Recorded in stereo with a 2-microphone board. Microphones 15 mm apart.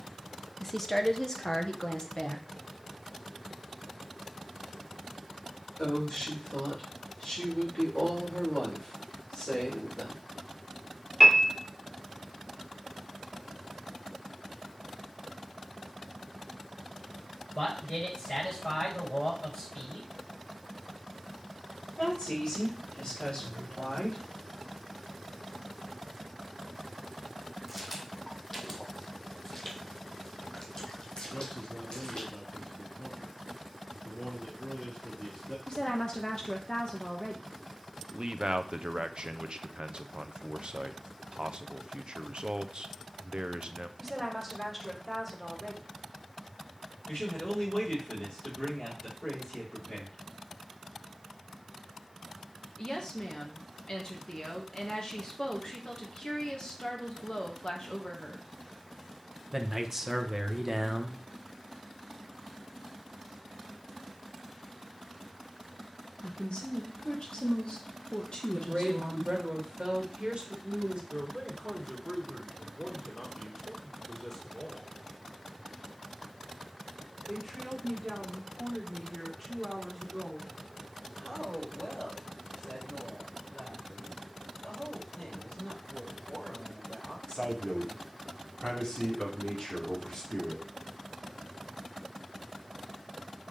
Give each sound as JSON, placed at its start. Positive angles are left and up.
{"t": 0.6, "sound": "a woman speaking", "side_deg": 15, "distance_m": 0.9}
{"t": 5.8, "sound": "a woman speaking", "side_deg": 55, "distance_m": 5.0}
{"t": 11.2, "sound": "a piano", "side_deg": 0, "distance_m": 2.5}
{"t": 17.6, "sound": "a man speaking", "side_deg": 60, "distance_m": 6.0}
{"t": 22.0, "sound": "a woman speaking", "side_deg": 65, "distance_m": 4.0}
{"t": 27.7, "sound": "footsteps", "side_deg": -5, "distance_m": 2.5}
{"t": 31.3, "sound": "a man speaking", "side_deg": 65, "distance_m": 5.5}
{"t": 35.7, "sound": "a woman speaking", "side_deg": 50, "distance_m": 1.0}
{"t": 38.1, "sound": "a man speaking", "side_deg": -65, "distance_m": 0.7}
{"t": 44.0, "sound": "a woman speaking", "side_deg": 5, "distance_m": 2.5}
{"t": 47.0, "sound": "a man speaking", "side_deg": 60, "distance_m": 4.0}
{"t": 52.8, "sound": "a woman speaking", "side_deg": 55, "distance_m": 2.0}
{"t": 59.5, "sound": "a man speaking", "side_deg": -30, "distance_m": 1.0}
{"t": 66.2, "sound": "a woman speaking", "side_deg": 80, "distance_m": 1.7}
{"t": 68.5, "sound": "a woman speaking", "side_deg": -85, "distance_m": 2.0}
{"t": 71.1, "sound": "a man speaking", "side_deg": 20, "distance_m": 2.0}
{"t": 77.3, "sound": "a woman speaking", "side_deg": 20, "distance_m": 3.5}
{"t": 81.2, "sound": "a woman speaking", "side_deg": 75, "distance_m": 4.0}
{"t": 87.3, "sound": "a man speaking", "side_deg": 60, "distance_m": 3.0}